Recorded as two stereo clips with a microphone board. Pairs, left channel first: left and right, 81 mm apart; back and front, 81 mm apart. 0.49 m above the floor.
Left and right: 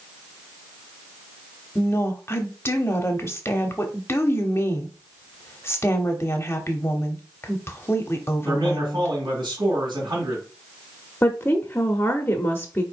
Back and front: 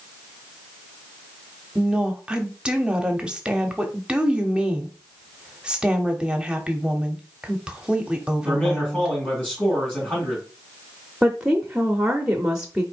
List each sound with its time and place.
1.8 s a woman speaking: 70° left, 0.9 m
8.4 s a man speaking: 100° right, 2.5 m
11.2 s a woman speaking: 65° left, 0.7 m